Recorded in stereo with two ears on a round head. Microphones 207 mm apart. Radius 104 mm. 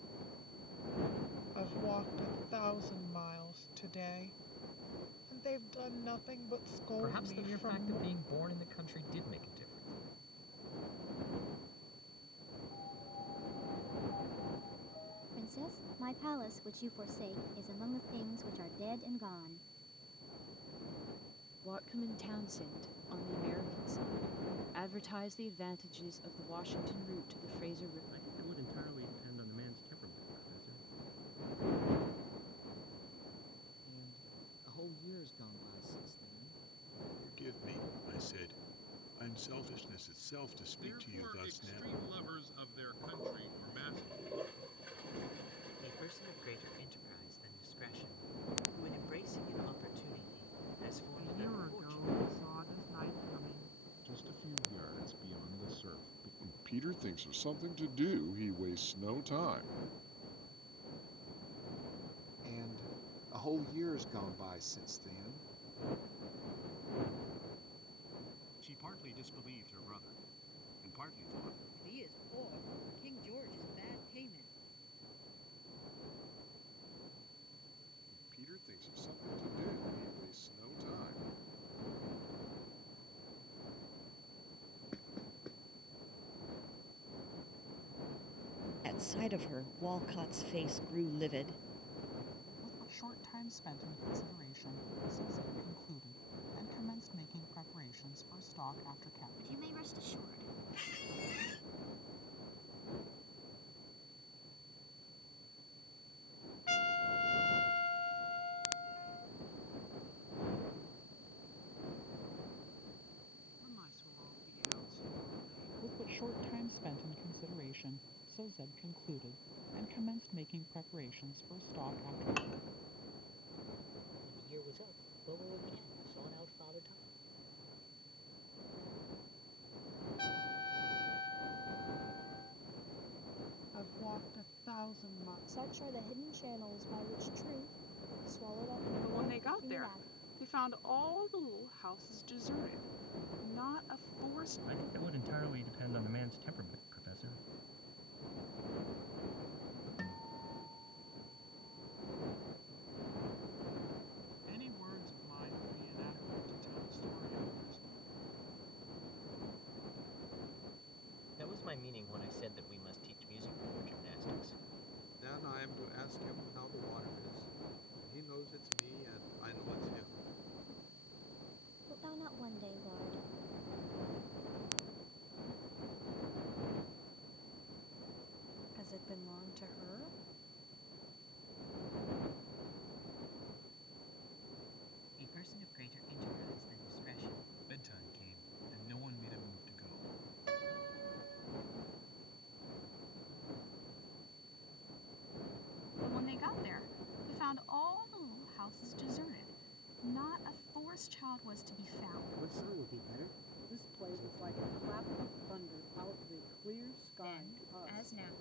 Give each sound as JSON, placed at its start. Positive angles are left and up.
{"t": 1.6, "sound": "a woman speaking", "side_deg": 30}
{"t": 7.0, "sound": "a man speaking", "side_deg": 65}
{"t": 12.7, "sound": "a piano", "side_deg": 20}
{"t": 15.4, "sound": "a woman speaking", "side_deg": -10}
{"t": 21.6, "sound": "a woman speaking", "side_deg": 0}
{"t": 28.1, "sound": "a man speaking", "side_deg": -70}
{"t": 33.9, "sound": "a man speaking", "side_deg": 55}
{"t": 37.2, "sound": "a man speaking", "side_deg": 50}
{"t": 40.8, "sound": "a man speaking", "side_deg": -75}
{"t": 43.0, "sound": "a toilet flushing", "side_deg": -10}
{"t": 45.8, "sound": "a man speaking", "side_deg": 55}
{"t": 51.2, "sound": "a woman speaking", "side_deg": -80}
{"t": 54.0, "sound": "a man speaking", "side_deg": -20}
{"t": 56.4, "sound": "a man speaking", "side_deg": -30}
{"t": 62.4, "sound": "a man speaking", "side_deg": -15}
{"t": 68.6, "sound": "a man speaking", "side_deg": 0}
{"t": 71.8, "sound": "a woman speaking", "side_deg": 40}
{"t": 78.1, "sound": "a man speaking", "side_deg": -45}
{"t": 84.9, "sound": "knocking", "side_deg": 0}
{"t": 88.8, "sound": "a woman speaking", "side_deg": -5}
{"t": 92.6, "sound": "a woman speaking", "side_deg": 15}
{"t": 99.4, "sound": "a woman speaking", "side_deg": -75}
{"t": 100.7, "sound": "a squeak", "side_deg": 35}
{"t": 106.7, "sound": "a trumpet", "side_deg": 30}
{"t": 113.6, "sound": "a woman speaking", "side_deg": 65}
{"t": 115.8, "sound": "a woman speaking", "side_deg": -10}
{"t": 122.4, "sound": "dishes clattering", "side_deg": 0}
{"t": 124.2, "sound": "a man speaking", "side_deg": -30}
{"t": 130.2, "sound": "a trumpet", "side_deg": 20}
{"t": 133.7, "sound": "a woman speaking", "side_deg": 20}
{"t": 135.5, "sound": "a woman speaking", "side_deg": -15}
{"t": 139.0, "sound": "a woman speaking", "side_deg": 65}
{"t": 144.7, "sound": "a man speaking", "side_deg": -65}
{"t": 150.0, "sound": "a guitar", "side_deg": 0}
{"t": 154.5, "sound": "a woman speaking", "side_deg": -70}
{"t": 161.4, "sound": "a man speaking", "side_deg": 5}
{"t": 165.2, "sound": "a man speaking", "side_deg": 45}
{"t": 171.9, "sound": "a woman speaking", "side_deg": -20}
{"t": 178.8, "sound": "a woman speaking", "side_deg": 5}
{"t": 185.2, "sound": "a man speaking", "side_deg": 40}
{"t": 187.7, "sound": "a man speaking", "side_deg": 45}
{"t": 190.5, "sound": "a piano", "side_deg": -50}
{"t": 196.0, "sound": "a woman speaking", "side_deg": 60}
{"t": 202.4, "sound": "a man speaking", "side_deg": -60}
{"t": 203.7, "sound": "a woman speaking", "side_deg": -10}
{"t": 207.2, "sound": "a woman speaking", "side_deg": 50}